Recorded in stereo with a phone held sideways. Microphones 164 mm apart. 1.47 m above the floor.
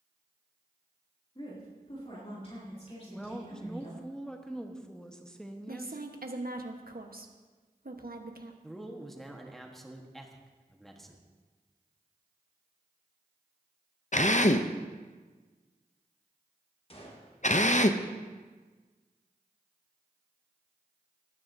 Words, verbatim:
Well, there's no fool like an old fool, as the saying They is. sank as a matter of course, replied the count. The rule was now an absolute ethic of medicine.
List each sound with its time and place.
1.4 s a woman speaking: 40° left (ahead or behind), 2.5 m; by 4.0 s 45° left (ahead or behind), 4.5 m
3.1 s a woman speaking: 5° left (ahead or behind), 1.1 m
5.7 s a woman speaking: 75° right (ahead or behind), 1.2 m
8.6 s a man speaking: centre (ahead or behind), 1.3 m
14.1 s a drill: 50° left (ahead or behind), 0.5 m
16.9 s a gunshot: 40° left (ahead or behind), 1.5 m